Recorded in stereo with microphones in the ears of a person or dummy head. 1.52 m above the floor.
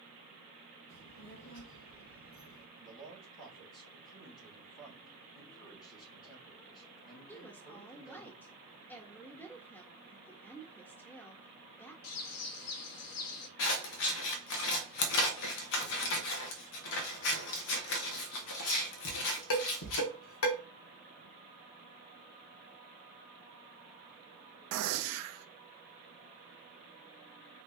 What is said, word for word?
The large profits accrued to the fund encouraged his contemporaries. And he was all white, every bit of him, at the end of his tail. That.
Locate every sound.
0.9 s a child speaking: 55° left (ahead or behind), 1.2 m
2.8 s a man speaking: 25° left (ahead or behind), 2.5 m
7.3 s a woman speaking: 10° left (ahead or behind), 1.2 m
12.0 s a bird: 80° left, 0.9 m
13.6 s scissors: 65° left (ahead or behind), 1.1 m
19.1 s dishes clattering: 65° left (ahead or behind), 1.3 m
24.7 s a gunshot: 75° right (ahead or behind), 0.6 m